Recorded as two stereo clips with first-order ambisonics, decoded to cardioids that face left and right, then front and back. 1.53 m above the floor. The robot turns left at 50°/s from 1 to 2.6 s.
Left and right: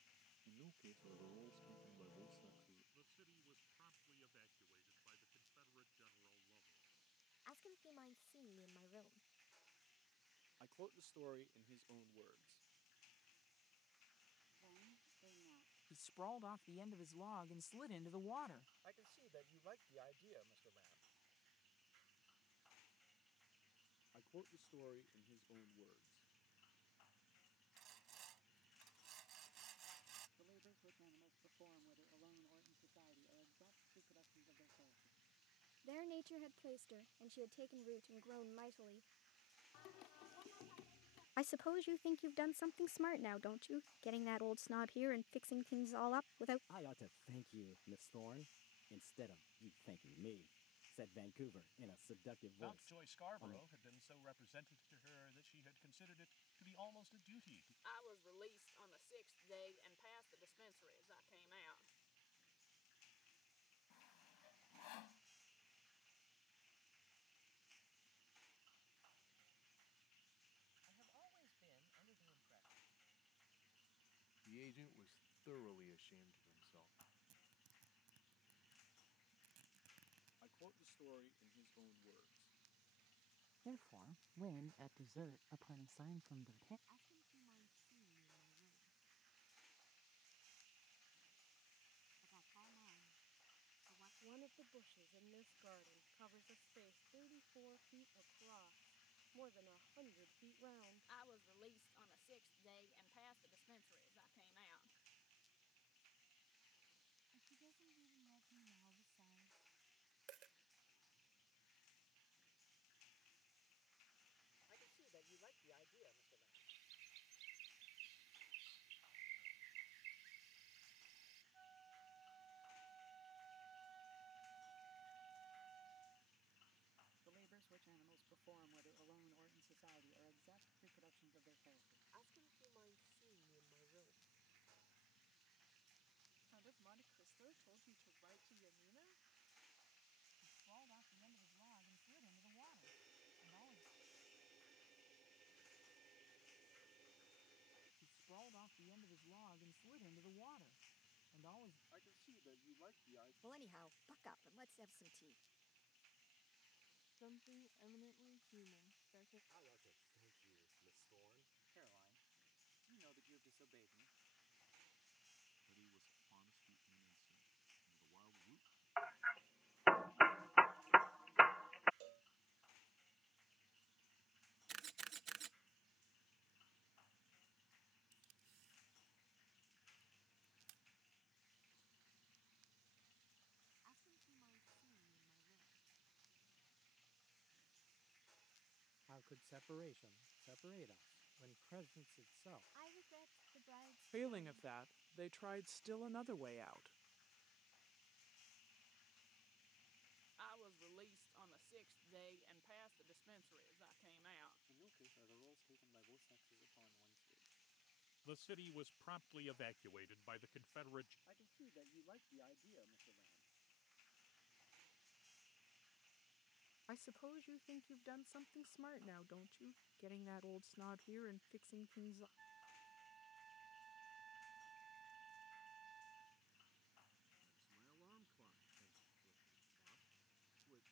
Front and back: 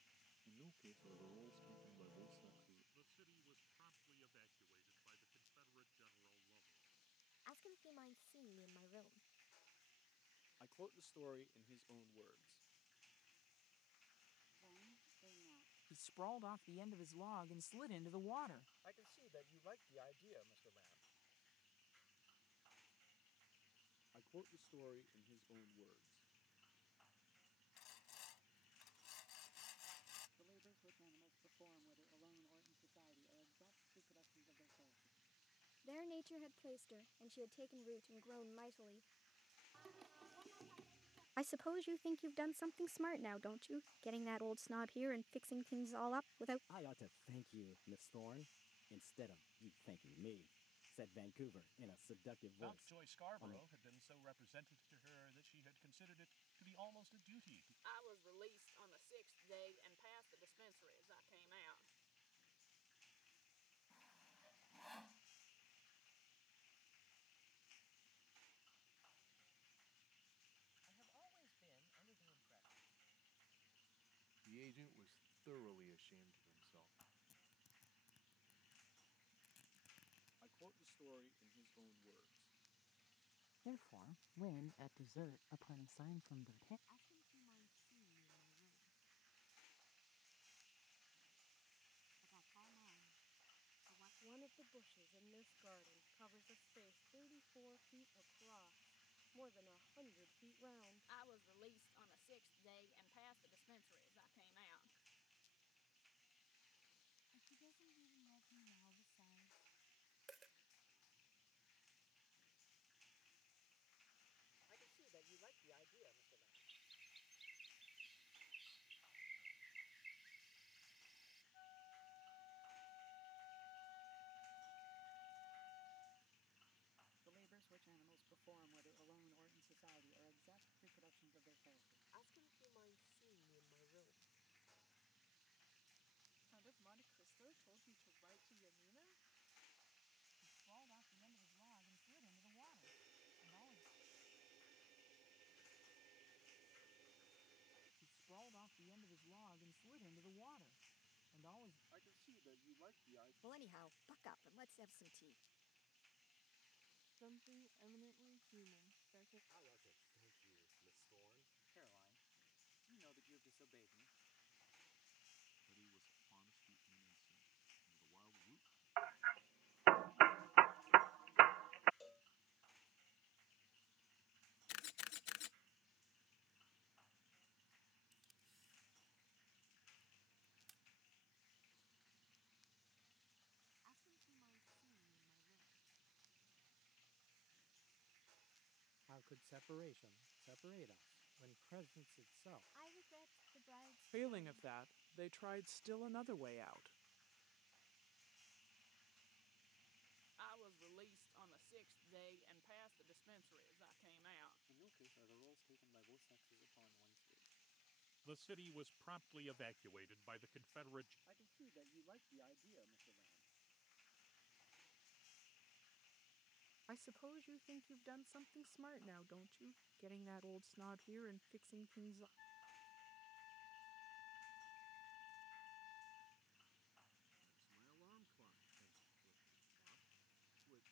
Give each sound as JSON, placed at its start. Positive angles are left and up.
{"t": 0.5, "sound": "a man speaking", "azimuth_deg": -105}
{"t": 2.9, "sound": "a man speaking", "azimuth_deg": -145}
{"t": 7.5, "sound": "a woman speaking", "azimuth_deg": 30}
{"t": 10.6, "sound": "a man speaking", "azimuth_deg": -65}
{"t": 14.5, "sound": "a woman speaking", "azimuth_deg": -105}
{"t": 15.9, "sound": "a woman speaking", "azimuth_deg": 30}
{"t": 18.8, "sound": "a man speaking", "azimuth_deg": -50}
{"t": 24.1, "sound": "a man speaking", "azimuth_deg": 50}
{"t": 27.8, "sound": "sawing", "azimuth_deg": -40}
{"t": 30.4, "sound": "a man speaking", "azimuth_deg": -105}
{"t": 35.8, "sound": "a woman speaking", "azimuth_deg": -90}
{"t": 39.7, "sound": "singing", "azimuth_deg": 115}
{"t": 41.4, "sound": "a woman speaking", "azimuth_deg": 100}
{"t": 46.7, "sound": "a man speaking", "azimuth_deg": 50}
{"t": 52.6, "sound": "a man speaking", "azimuth_deg": 145}
{"t": 57.8, "sound": "a woman speaking", "azimuth_deg": 160}
{"t": 63.9, "sound": "sawing", "azimuth_deg": 90}
{"t": 70.9, "sound": "a man speaking", "azimuth_deg": -85}
{"t": 74.5, "sound": "a man speaking", "azimuth_deg": 135}
{"t": 77.0, "sound": "tearing paper", "azimuth_deg": -65}
{"t": 80.4, "sound": "a man speaking", "azimuth_deg": 90}
{"t": 83.7, "sound": "a woman speaking", "azimuth_deg": -25}
{"t": 86.9, "sound": "a woman speaking", "azimuth_deg": -45}
{"t": 92.2, "sound": "a woman speaking", "azimuth_deg": -135}
{"t": 94.2, "sound": "a woman speaking", "azimuth_deg": -95}
{"t": 101.1, "sound": "a woman speaking", "azimuth_deg": 35}
{"t": 107.3, "sound": "a woman speaking", "azimuth_deg": -40}
{"t": 110.3, "sound": "a dropped coin", "azimuth_deg": -115}
{"t": 114.7, "sound": "a man speaking", "azimuth_deg": 55}
{"t": 116.5, "sound": "a bird", "azimuth_deg": -100}
{"t": 121.5, "sound": "a flute", "azimuth_deg": -25}
{"t": 127.2, "sound": "a man speaking", "azimuth_deg": -130}
{"t": 132.1, "sound": "a woman speaking", "azimuth_deg": -25}
{"t": 136.5, "sound": "a woman speaking", "azimuth_deg": -105}
{"t": 140.4, "sound": "a woman speaking", "azimuth_deg": -115}
{"t": 142.8, "sound": "a violin", "azimuth_deg": -145}
{"t": 148.0, "sound": "a woman speaking", "azimuth_deg": 80}
{"t": 151.9, "sound": "a man speaking", "azimuth_deg": 145}
{"t": 153.4, "sound": "a woman speaking", "azimuth_deg": 5}
{"t": 157.2, "sound": "a woman speaking", "azimuth_deg": 130}
{"t": 159.5, "sound": "a man speaking", "azimuth_deg": -125}
{"t": 161.7, "sound": "a man speaking", "azimuth_deg": -60}
{"t": 165.7, "sound": "a man speaking", "azimuth_deg": -95}
{"t": 169.0, "sound": "hammering", "azimuth_deg": -175}
{"t": 172.0, "sound": "a cowbell", "azimuth_deg": -85}
{"t": 174.7, "sound": "a camera shutter", "azimuth_deg": -30}
{"t": 178.1, "sound": "tape being pulled", "azimuth_deg": -105}
{"t": 183.8, "sound": "a woman speaking", "azimuth_deg": -140}
{"t": 189.1, "sound": "a man speaking", "azimuth_deg": -155}
{"t": 192.7, "sound": "a woman speaking", "azimuth_deg": -95}
{"t": 194.1, "sound": "a woman speaking", "azimuth_deg": -155}
{"t": 200.4, "sound": "a woman speaking", "azimuth_deg": -150}
{"t": 204.7, "sound": "a man speaking", "azimuth_deg": 25}
{"t": 208.2, "sound": "a man speaking", "azimuth_deg": 105}
{"t": 211.3, "sound": "a man speaking", "azimuth_deg": 120}
{"t": 216.9, "sound": "a woman speaking", "azimuth_deg": 115}
{"t": 222.4, "sound": "a flute", "azimuth_deg": -25}
{"t": 227.4, "sound": "a man speaking", "azimuth_deg": -160}